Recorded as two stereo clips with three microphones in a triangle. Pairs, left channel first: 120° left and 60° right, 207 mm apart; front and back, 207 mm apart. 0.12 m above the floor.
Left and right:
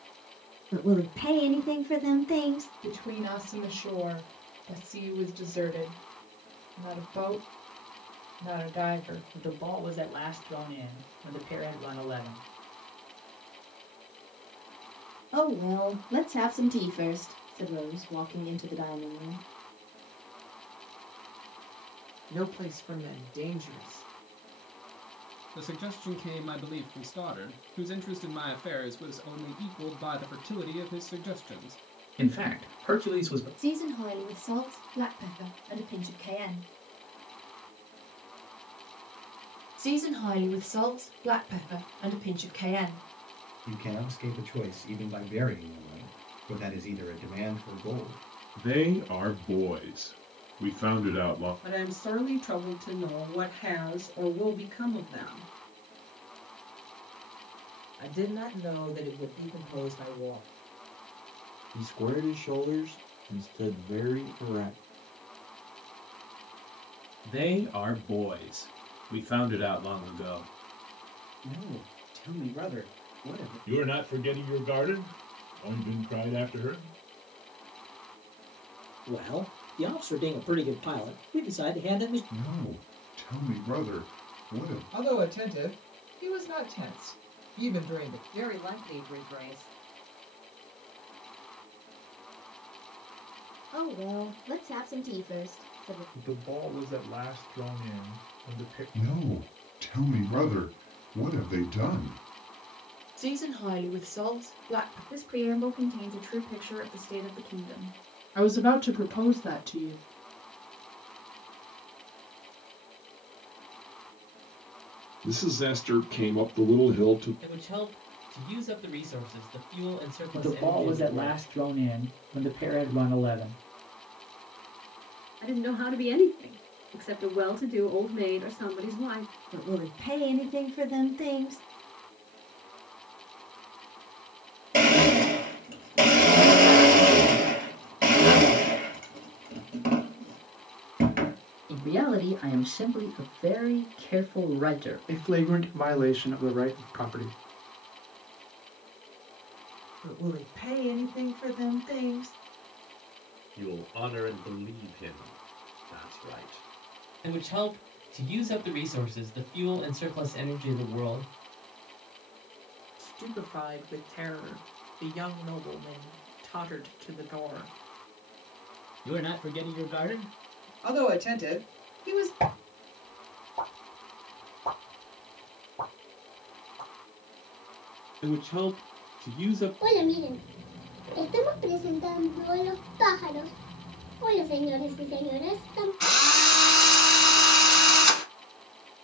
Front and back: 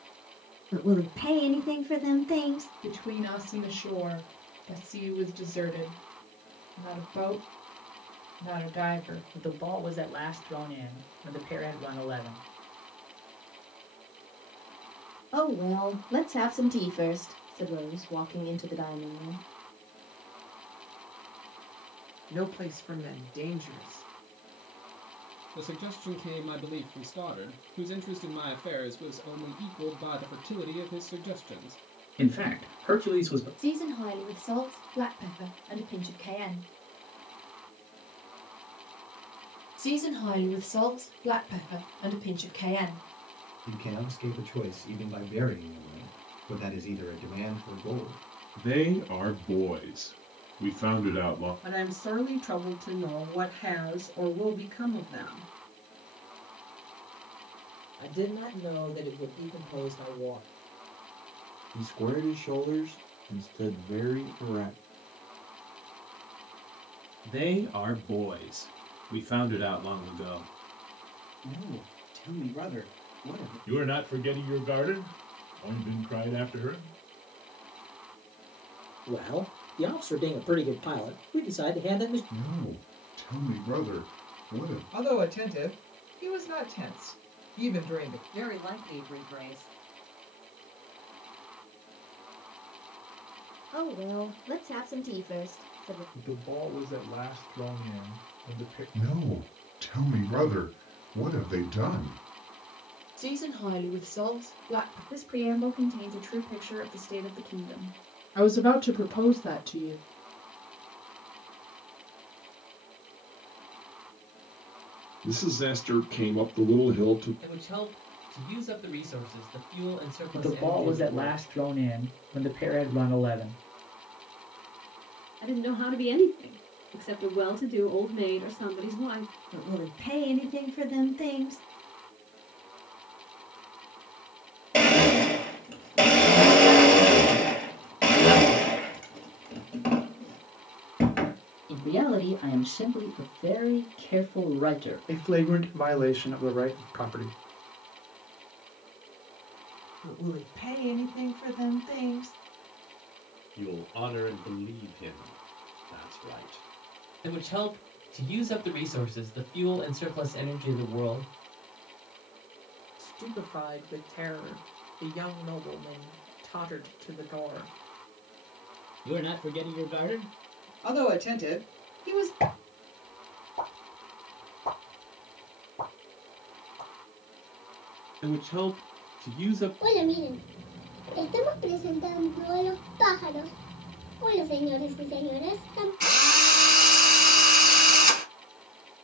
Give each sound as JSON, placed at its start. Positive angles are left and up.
{"t": 0.7, "sound": "a woman speaking", "azimuth_deg": -35, "distance_m": 1.5}
{"t": 2.8, "sound": "a woman speaking", "azimuth_deg": -10, "distance_m": 2.0}
{"t": 9.3, "sound": "a man speaking", "azimuth_deg": -95, "distance_m": 1.2}
{"t": 15.3, "sound": "a woman speaking", "azimuth_deg": -70, "distance_m": 1.5}
{"t": 22.3, "sound": "a woman speaking", "azimuth_deg": -70, "distance_m": 1.1}
{"t": 25.6, "sound": "a man speaking", "azimuth_deg": -160, "distance_m": 1.6}
{"t": 32.2, "sound": "a man speaking", "azimuth_deg": -135, "distance_m": 1.5}
{"t": 33.6, "sound": "a woman speaking", "azimuth_deg": -75, "distance_m": 1.4}
{"t": 39.8, "sound": "a woman speaking", "azimuth_deg": 25, "distance_m": 1.6}
{"t": 43.7, "sound": "a man speaking", "azimuth_deg": -55, "distance_m": 1.9}
{"t": 48.6, "sound": "a man speaking", "azimuth_deg": -135, "distance_m": 1.6}
{"t": 51.6, "sound": "a woman speaking", "azimuth_deg": 70, "distance_m": 1.7}
{"t": 58.0, "sound": "a woman speaking", "azimuth_deg": 35, "distance_m": 1.7}
{"t": 61.7, "sound": "a man speaking", "azimuth_deg": -35, "distance_m": 1.7}
{"t": 67.2, "sound": "a man speaking", "azimuth_deg": -140, "distance_m": 1.5}
{"t": 71.4, "sound": "a man speaking", "azimuth_deg": 0, "distance_m": 1.4}
{"t": 73.7, "sound": "a man speaking", "azimuth_deg": -70, "distance_m": 2.0}
{"t": 79.1, "sound": "a man speaking", "azimuth_deg": -45, "distance_m": 1.3}
{"t": 82.3, "sound": "a man speaking", "azimuth_deg": 50, "distance_m": 1.8}
{"t": 84.9, "sound": "a woman speaking", "azimuth_deg": 0, "distance_m": 1.7}
{"t": 88.3, "sound": "a woman speaking", "azimuth_deg": -110, "distance_m": 1.8}
{"t": 93.7, "sound": "a woman speaking", "azimuth_deg": -45, "distance_m": 1.1}
{"t": 96.1, "sound": "a man speaking", "azimuth_deg": 10, "distance_m": 1.6}
{"t": 98.9, "sound": "a man speaking", "azimuth_deg": 100, "distance_m": 1.2}
{"t": 103.2, "sound": "a woman speaking", "azimuth_deg": 25, "distance_m": 1.2}
{"t": 105.1, "sound": "a woman speaking", "azimuth_deg": -125, "distance_m": 1.1}
{"t": 108.3, "sound": "a woman speaking", "azimuth_deg": 55, "distance_m": 1.5}
{"t": 115.2, "sound": "a man speaking", "azimuth_deg": -25, "distance_m": 1.2}
{"t": 117.4, "sound": "a man speaking", "azimuth_deg": -70, "distance_m": 2.0}
{"t": 120.3, "sound": "a man speaking", "azimuth_deg": -80, "distance_m": 1.8}
{"t": 125.4, "sound": "a woman speaking", "azimuth_deg": 10, "distance_m": 2.0}
{"t": 129.5, "sound": "a woman speaking", "azimuth_deg": -5, "distance_m": 1.3}
{"t": 134.7, "sound": "a blender", "azimuth_deg": -85, "distance_m": 1.1}
{"t": 141.7, "sound": "a man speaking", "azimuth_deg": 20, "distance_m": 1.4}
{"t": 145.1, "sound": "a man speaking", "azimuth_deg": 30, "distance_m": 1.1}
{"t": 150.0, "sound": "a woman speaking", "azimuth_deg": 40, "distance_m": 1.3}
{"t": 153.6, "sound": "a man speaking", "azimuth_deg": 15, "distance_m": 1.5}
{"t": 157.2, "sound": "a man speaking", "azimuth_deg": -50, "distance_m": 1.9}
{"t": 163.0, "sound": "a woman speaking", "azimuth_deg": 25, "distance_m": 1.1}
{"t": 169.1, "sound": "a man speaking", "azimuth_deg": -160, "distance_m": 1.3}
{"t": 170.8, "sound": "a woman speaking", "azimuth_deg": -5, "distance_m": 1.9}
{"t": 172.4, "sound": "a pop", "azimuth_deg": -10, "distance_m": 2.0}
{"t": 178.2, "sound": "a man speaking", "azimuth_deg": 135, "distance_m": 1.5}
{"t": 179.8, "sound": "a child speaking", "azimuth_deg": -70, "distance_m": 1.6}
{"t": 186.0, "sound": "a drill", "azimuth_deg": -155, "distance_m": 1.3}